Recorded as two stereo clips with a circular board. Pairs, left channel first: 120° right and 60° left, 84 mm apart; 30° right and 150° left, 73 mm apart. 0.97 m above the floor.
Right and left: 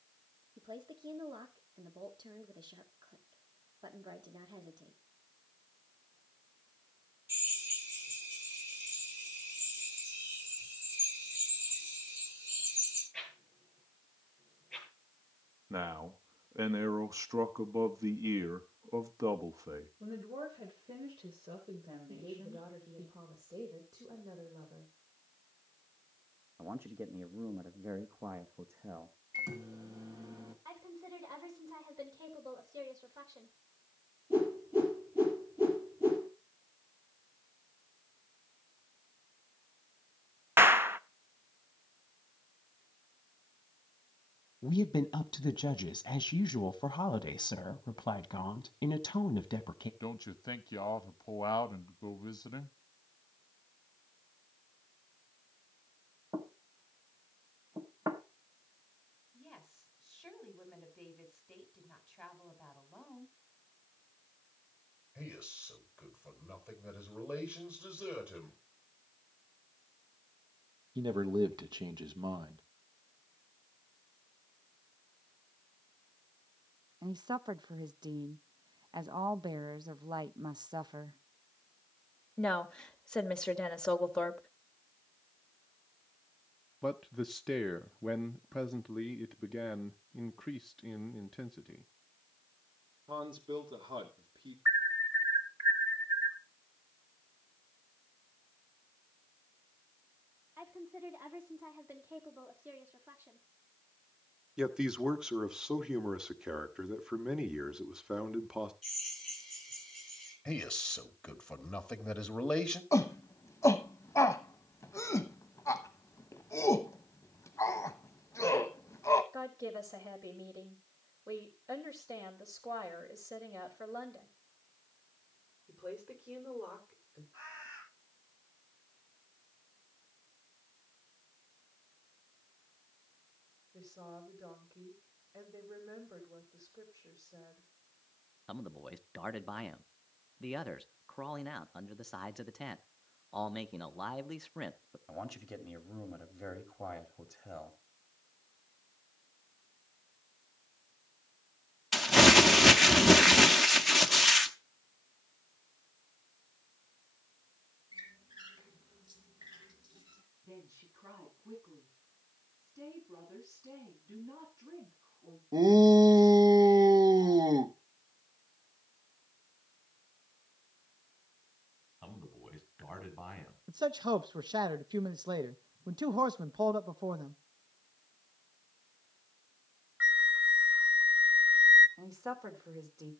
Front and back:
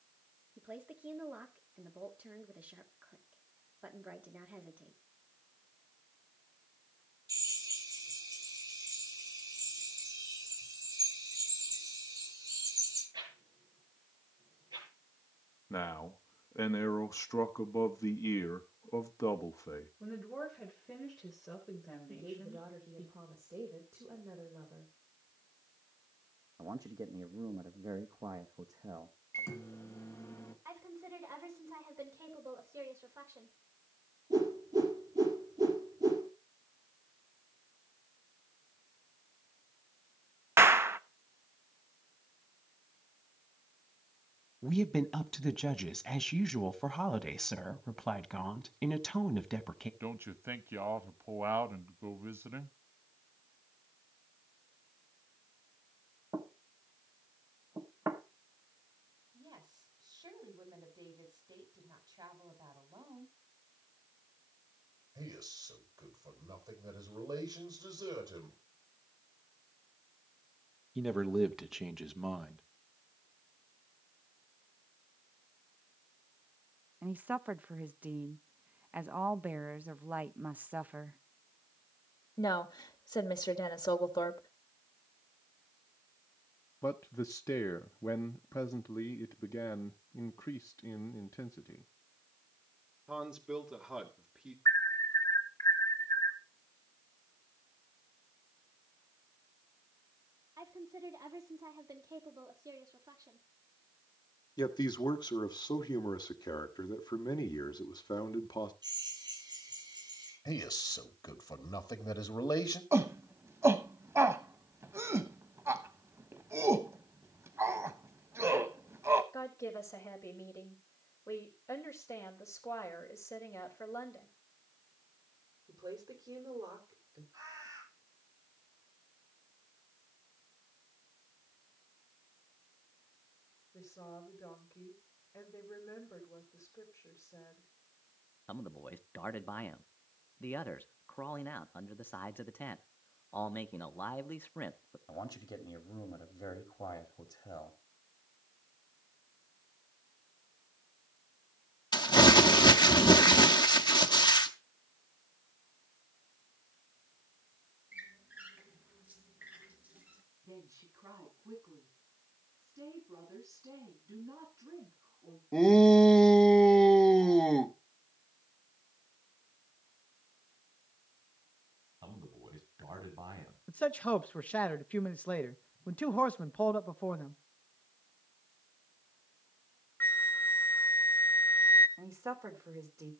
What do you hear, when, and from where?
0.6 s a woman speaking: 80° left, 2.5 m
7.3 s a drill: 120° left, 8.5 m
13.1 s a whoosh: 150° left, 8.5 m
15.7 s a man speaking: 10° left, 1.0 m
20.0 s a woman speaking: 55° left, 4.5 m
22.1 s a woman speaking: 100° left, 3.5 m
26.6 s a man speaking: 120° left, 0.8 m
29.3 s a microwave: 15° left, 2 m
30.6 s a woman speaking: 105° left, 4 m
34.3 s a whoosh: 125° left, 4.5 m
40.6 s a clap: 110° left, 0.6 m
44.6 s a woman speaking: 115° right, 0.7 m
50.0 s a man speaking: 155° right, 0.8 m
56.3 s knocking: 105° left, 1.1 m
59.3 s a woman speaking: 145° left, 4 m
65.2 s a man speaking: 135° left, 5.5 m
71.0 s a man speaking: 65° left, 1.1 m
77.0 s a woman speaking: 85° left, 0.5 m
82.4 s a woman speaking: 40° right, 1.2 m
86.8 s a man speaking: 35° right, 0.6 m
93.1 s a man speaking: 70° left, 2.5 m
94.7 s an alarm: straight ahead, 3.5 m
100.6 s a woman speaking: 125° left, 3 m
104.6 s a man speaking: 25° right, 1.2 m
108.8 s a drill: 145° left, 8.5 m
110.5 s a man speaking: 40° right, 1.5 m
112.9 s a shout: 170° right, 1.0 m
119.3 s a woman speaking: 15° left, 3.5 m
125.7 s a woman speaking: 130° left, 4.5 m
127.3 s a bird: 120° left, 6.5 m
133.7 s a woman speaking: 15° left, 4 m
138.5 s a man speaking: 35° right, 0.6 m
145.1 s a man speaking: 35° right, 2 m
151.9 s crumpling: 30° right, 0.8 m
157.9 s a squeak: 85° left, 4.5 m
160.4 s a woman speaking: 110° left, 9 m
165.5 s a shout: 50° left, 0.8 m
172.0 s a man speaking: 145° left, 5.5 m
173.7 s a man speaking: 40° left, 0.6 m
180.0 s a flute: straight ahead, 0.9 m
182.0 s a woman speaking: 105° left, 2.5 m